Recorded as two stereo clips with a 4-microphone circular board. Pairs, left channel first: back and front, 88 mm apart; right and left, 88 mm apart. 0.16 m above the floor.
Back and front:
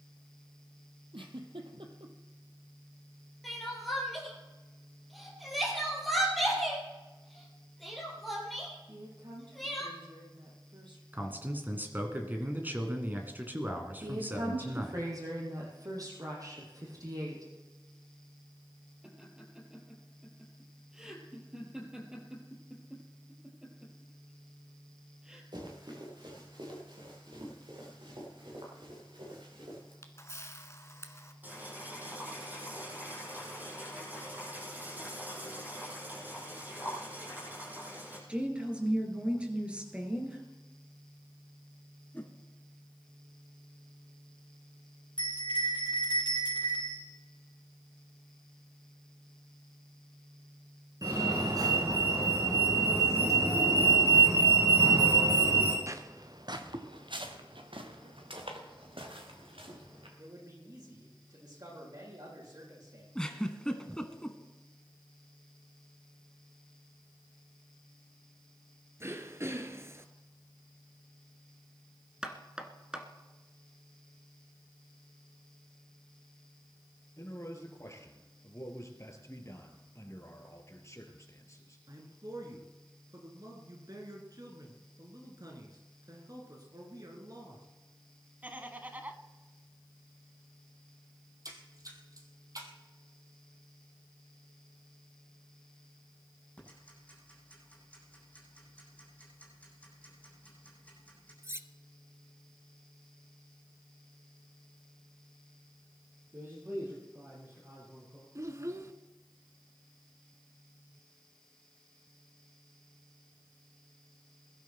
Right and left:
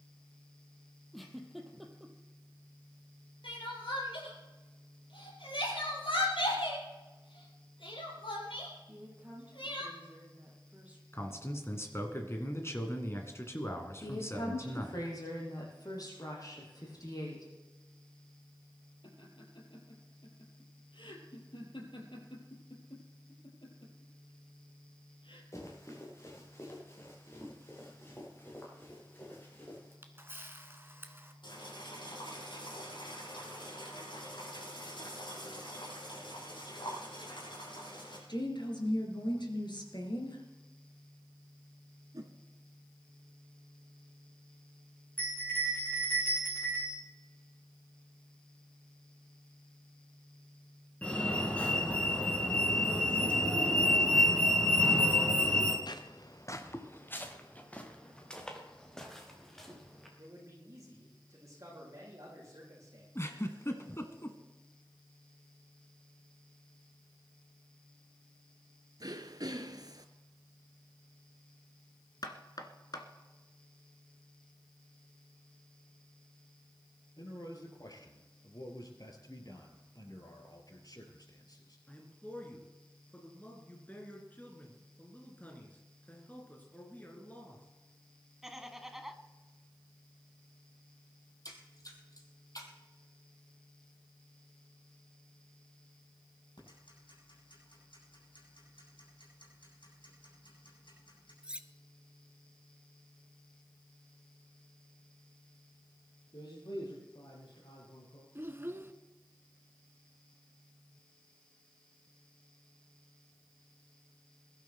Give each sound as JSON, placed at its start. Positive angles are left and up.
{"t": 1.1, "sound": "a giggle", "azimuth_deg": 0, "distance_m": 2.0}
{"t": 3.4, "sound": "crying", "azimuth_deg": -90, "distance_m": 4.5}
{"t": 8.9, "sound": "a woman speaking", "azimuth_deg": 20, "distance_m": 7.0}
{"t": 11.1, "sound": "a man speaking", "azimuth_deg": -55, "distance_m": 2.0}
{"t": 14.0, "sound": "a woman speaking", "azimuth_deg": -45, "distance_m": 6.0}
{"t": 19.0, "sound": "laughter", "azimuth_deg": -80, "distance_m": 4.0}
{"t": 25.5, "sound": "running footsteps", "azimuth_deg": -35, "distance_m": 5.5}
{"t": 30.0, "sound": "a camera shutter", "azimuth_deg": 140, "distance_m": 1.3}
{"t": 31.4, "sound": "boiling", "azimuth_deg": -70, "distance_m": 7.5}
{"t": 38.3, "sound": "a woman speaking", "azimuth_deg": -75, "distance_m": 3.0}
{"t": 42.1, "sound": "a whoosh", "azimuth_deg": 115, "distance_m": 1.8}
{"t": 45.2, "sound": "a bell", "azimuth_deg": -155, "distance_m": 4.5}
{"t": 51.0, "sound": "a fire alarm", "azimuth_deg": -20, "distance_m": 3.5}
{"t": 55.9, "sound": "footsteps", "azimuth_deg": -55, "distance_m": 1.6}
{"t": 60.2, "sound": "a man speaking", "azimuth_deg": 40, "distance_m": 8.0}
{"t": 63.1, "sound": "a giggle", "azimuth_deg": -105, "distance_m": 1.3}
{"t": 69.0, "sound": "throat clearing", "azimuth_deg": 55, "distance_m": 1.0}
{"t": 72.2, "sound": "knocking", "azimuth_deg": -75, "distance_m": 1.6}
{"t": 77.2, "sound": "a man speaking", "azimuth_deg": -125, "distance_m": 3.0}
{"t": 81.9, "sound": "a man speaking", "azimuth_deg": -25, "distance_m": 2.5}
{"t": 88.4, "sound": "laughter", "azimuth_deg": 10, "distance_m": 1.2}
{"t": 91.5, "sound": "a splash", "azimuth_deg": -45, "distance_m": 2.5}
{"t": 96.6, "sound": "ticking", "azimuth_deg": -105, "distance_m": 8.0}
{"t": 101.4, "sound": "cutlery clinking", "azimuth_deg": 25, "distance_m": 0.7}
{"t": 106.3, "sound": "a man speaking", "azimuth_deg": -65, "distance_m": 5.0}
{"t": 108.3, "sound": "a child speaking", "azimuth_deg": 40, "distance_m": 1.1}